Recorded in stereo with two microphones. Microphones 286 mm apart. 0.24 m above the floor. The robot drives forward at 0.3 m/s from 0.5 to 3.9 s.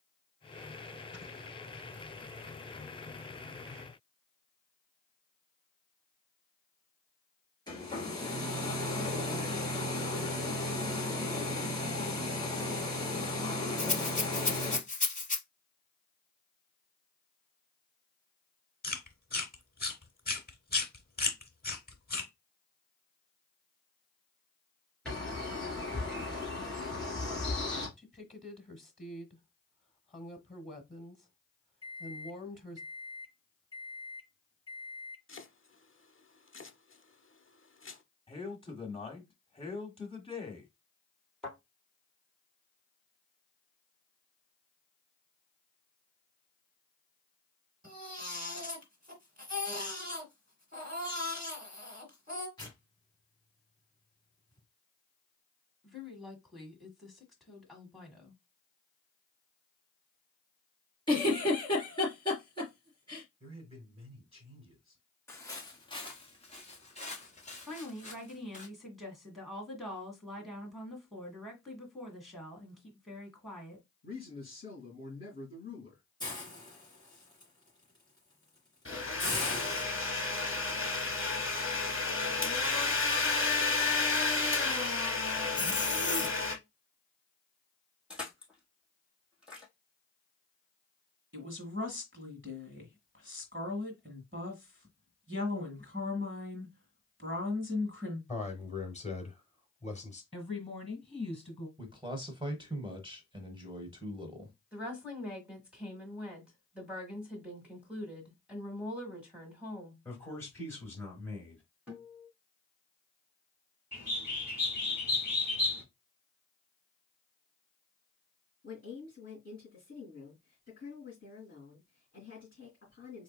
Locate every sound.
1.1 s snoring: 60° left (ahead or behind), 1.9 m; by 1.3 s 55° left (ahead or behind), 1.9 m
7.7 s a hair dryer: 15° left (ahead or behind), 1.9 m
13.8 s a rattle: 25° left (ahead or behind), 0.8 m
18.8 s chewing: 35° left (ahead or behind), 0.9 m
25.1 s a bird: 5° left (ahead or behind), 2.5 m
28.0 s a woman speaking: 30° left (ahead or behind), 1.1 m
31.8 s a microwave: 15° left (ahead or behind), 0.7 m
35.3 s chopping: 45° left (ahead or behind), 0.6 m
38.3 s a man speaking: 20° left (ahead or behind), 1.3 m
41.4 s a thud: 5° left (ahead or behind), 2.5 m
47.8 s a baby crying: 30° right (ahead or behind), 1.9 m
52.6 s tearing paper: 15° left (ahead or behind), 2 m
55.8 s a woman speaking: centre (ahead or behind), 1.4 m
61.1 s a giggle: 15° left (ahead or behind), 3 m
63.4 s a man speaking: 20° right (ahead or behind), 2 m
65.3 s footsteps: 10° left (ahead or behind), 0.7 m; by 68.7 s 25° left (ahead or behind), 3 m
67.7 s a woman speaking: centre (ahead or behind), 1.6 m
74.0 s a man speaking: 30° left (ahead or behind), 3 m
76.2 s a hiss: 15° left (ahead or behind), 2.5 m
78.8 s a blender: 50° left (ahead or behind), 1.4 m
85.5 s a zipper: 40° left (ahead or behind), 0.6 m
88.1 s crushing: 5° right (ahead or behind), 1.7 m
91.3 s a woman speaking: 40° right (ahead or behind), 1.5 m
98.3 s a man speaking: 25° left (ahead or behind), 1.0 m
100.3 s a woman speaking: 20° left (ahead or behind), 1.5 m
101.8 s a man speaking: 15° right (ahead or behind), 1.0 m
104.7 s a woman speaking: 5° right (ahead or behind), 1.9 m
110.0 s a man speaking: 10° left (ahead or behind), 1.5 m
111.9 s a guitar: 5° right (ahead or behind), 2.5 m
113.9 s a bird: 5° right (ahead or behind), 2.5 m
118.6 s a woman speaking: 30° left (ahead or behind), 3 m